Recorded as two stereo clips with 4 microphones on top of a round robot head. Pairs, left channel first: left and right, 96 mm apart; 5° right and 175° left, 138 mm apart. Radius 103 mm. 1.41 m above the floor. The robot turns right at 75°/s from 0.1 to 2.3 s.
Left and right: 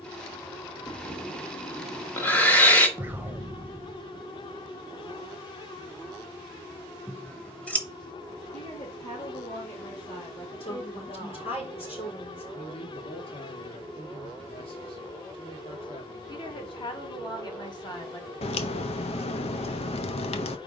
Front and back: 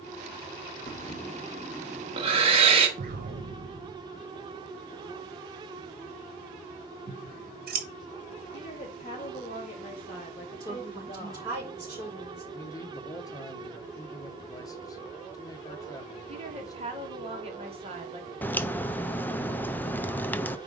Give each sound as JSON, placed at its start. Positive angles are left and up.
{"t": 0.9, "sound": "breathing", "azimuth_deg": 45, "distance_m": 0.9}
{"t": 3.0, "sound": "an explosion", "azimuth_deg": -165, "distance_m": 0.8}
{"t": 7.1, "sound": "scissors", "azimuth_deg": 170, "distance_m": 1.3}
{"t": 8.5, "sound": "a woman speaking", "azimuth_deg": 45, "distance_m": 1.8}
{"t": 10.6, "sound": "a woman speaking", "azimuth_deg": 105, "distance_m": 4.5}
{"t": 12.5, "sound": "a man speaking", "azimuth_deg": 60, "distance_m": 1.6}
{"t": 16.3, "sound": "a woman speaking", "azimuth_deg": 130, "distance_m": 2.0}
{"t": 18.4, "sound": "a crack", "azimuth_deg": 75, "distance_m": 0.6}